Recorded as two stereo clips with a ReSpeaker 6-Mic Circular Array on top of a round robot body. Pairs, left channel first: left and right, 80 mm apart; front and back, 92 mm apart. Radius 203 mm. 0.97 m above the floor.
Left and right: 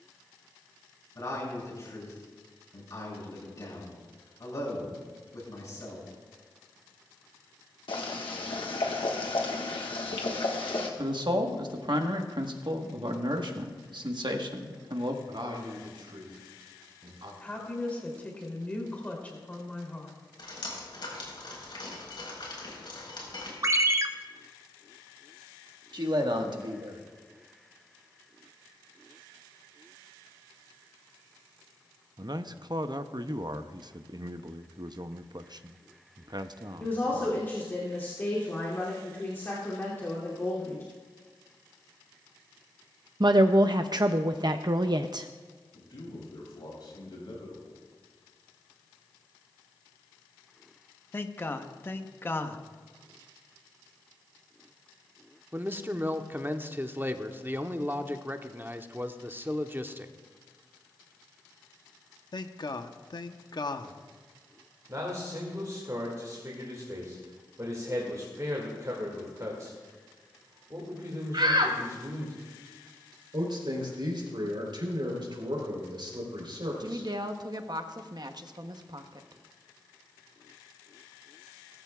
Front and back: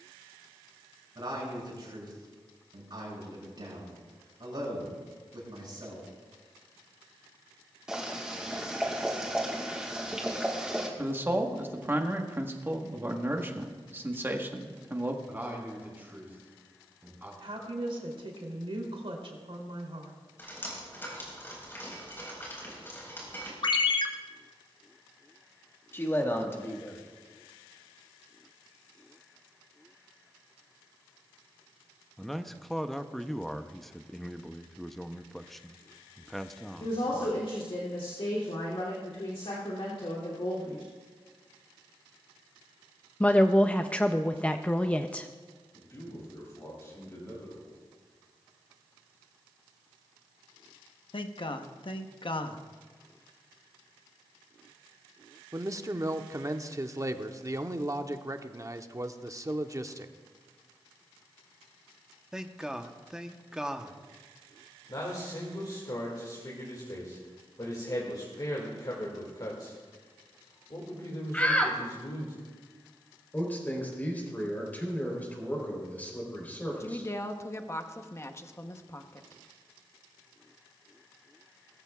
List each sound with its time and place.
1.1 s a man speaking: 135° left, 7 m
7.9 s boiling: 95° left, 1.4 m
11.0 s a man speaking: 115° right, 1.4 m
15.3 s a man speaking: 110° right, 4.5 m
17.4 s a woman speaking: 160° left, 3 m
20.4 s dripping: 65° left, 4.5 m
23.6 s a ringtone: 35° right, 0.8 m
25.9 s a man speaking: 65° right, 1.6 m
32.2 s a man speaking: 90° right, 0.8 m
36.8 s a woman speaking: 25° left, 2.5 m
43.2 s a woman speaking: 75° right, 0.6 m
45.7 s a man speaking: 60° left, 7 m
51.1 s a man speaking: 25° left, 1.1 m
55.5 s a man speaking: 145° right, 1.1 m
62.3 s a man speaking: 95° left, 1.1 m
64.9 s a man speaking: 45° right, 2 m
71.3 s a shout: 75° right, 2.5 m
73.3 s a man speaking: 70° right, 3.5 m
76.8 s a woman speaking: 60° right, 1.0 m